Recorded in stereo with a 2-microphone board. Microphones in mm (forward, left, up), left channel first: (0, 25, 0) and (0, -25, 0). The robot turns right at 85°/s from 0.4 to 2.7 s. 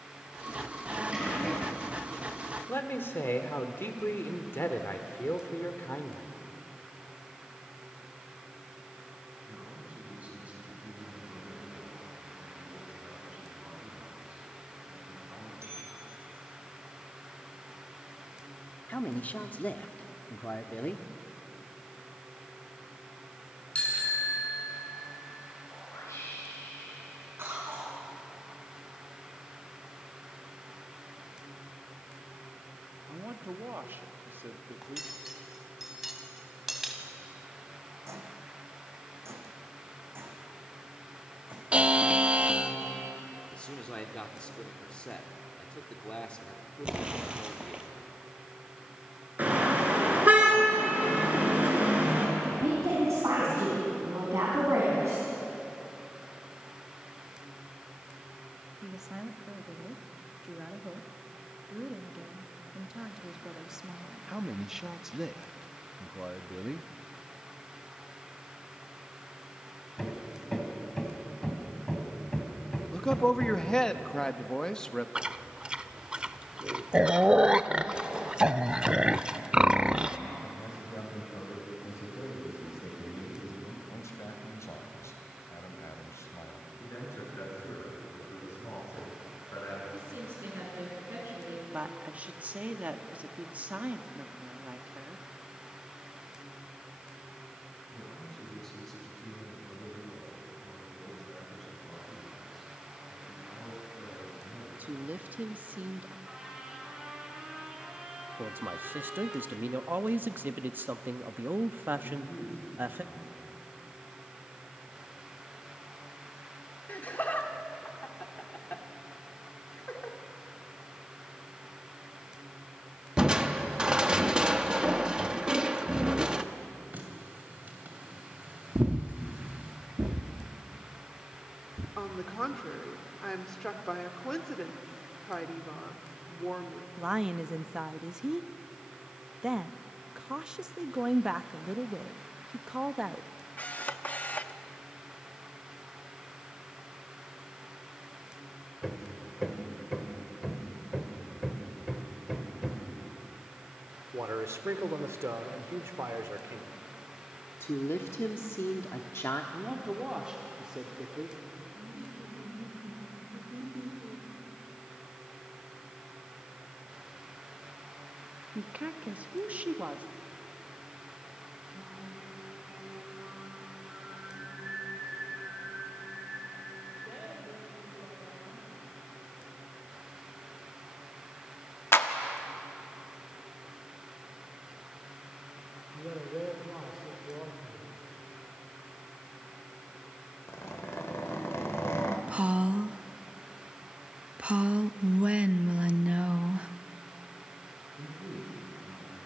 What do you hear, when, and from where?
0.9 s a drawer: 45° right, 7.5 m; by 2.0 s 50° left, 7.5 m
2.7 s a man speaking: 55° left (ahead or behind), 2 m
9.5 s a man speaking: 30° right (ahead or behind), 7.5 m
15.6 s a bell: 70° right (ahead or behind), 5.5 m
18.9 s a man speaking: 35° left (ahead or behind), 1.2 m
23.8 s a bicycle bell: 25° left (ahead or behind), 5.5 m
25.6 s a whoosh: 85° left, 6.5 m
27.4 s a cough: 55° right (ahead or behind), 9.5 m
33.1 s a man speaking: 50° right (ahead or behind), 1.3 m
34.8 s cutlery clinking: 5° right (ahead or behind), 2.5 m
38.1 s footsteps: 75° right (ahead or behind), 3 m; by 41.6 s 40° right (ahead or behind), 4 m
41.7 s a buzzer: 25° right (ahead or behind), 1.2 m
43.5 s a man speaking: 25° left (ahead or behind), 1.6 m
46.8 s an explosion: 20° right (ahead or behind), 2.5 m
49.4 s a car horn: 35° right (ahead or behind), 4.5 m
52.4 s a woman speaking: 80° right, 5.5 m
58.8 s a woman speaking: 10° right (ahead or behind), 1.3 m
64.3 s a man speaking: 10° right (ahead or behind), 0.7 m
70.0 s hammering: 10° left (ahead or behind), 2.5 m
72.9 s a man speaking: 15° left (ahead or behind), 1.0 m
75.2 s chewing: 20° right (ahead or behind), 0.6 m
80.4 s a man speaking: 70° left (ahead or behind), 4 m
83.9 s a man speaking: 80° left, 3.5 m
86.8 s a man speaking: 75° left (ahead or behind), 9 m
89.9 s a woman speaking: 55° right (ahead or behind), 7.5 m
91.7 s a woman speaking: 30° right (ahead or behind), 1.4 m
97.9 s a man speaking: 5° left (ahead or behind), 7.5 m
104.8 s a woman speaking: 35° right (ahead or behind), 0.8 m
106.2 s a trumpet: 25° right (ahead or behind), 6 m
108.4 s a man speaking: 45° right (ahead or behind), 0.7 m
112.0 s a man speaking: 45° left (ahead or behind), 9.5 m
116.9 s laughter: 35° left (ahead or behind), 2.5 m
123.2 s crushing: 20° right (ahead or behind), 1.0 m
126.9 s a running tap: 40° right (ahead or behind), 2.5 m
128.8 s breathing: 50° right (ahead or behind), 0.9 m
132.0 s a woman speaking: 10° left (ahead or behind), 1.6 m
137.0 s a woman speaking: 15° right (ahead or behind), 0.5 m
143.6 s a camera shutter: 35° left (ahead or behind), 0.8 m
148.8 s hammering: 5° right (ahead or behind), 2 m
154.1 s a man speaking: 70° right (ahead or behind), 1.8 m
157.6 s a woman speaking: 65° left (ahead or behind), 1.1 m
159.5 s a man speaking: 20° right (ahead or behind), 1.8 m
161.8 s laughter: 35° right (ahead or behind), 1.8 m
168.6 s a woman speaking: 30° right (ahead or behind), 1.0 m
171.7 s singing: 25° right (ahead or behind), 7.5 m
177.1 s a woman speaking: 20° right (ahead or behind), 4 m
181.9 s a clap: 55° left (ahead or behind), 1.4 m
185.9 s a man speaking: centre (ahead or behind), 2 m
190.5 s a zipper: 65° left (ahead or behind), 2 m
192.3 s a woman speaking: 25° right (ahead or behind), 0.5 m
198.0 s a man speaking: 60° right (ahead or behind), 7.5 m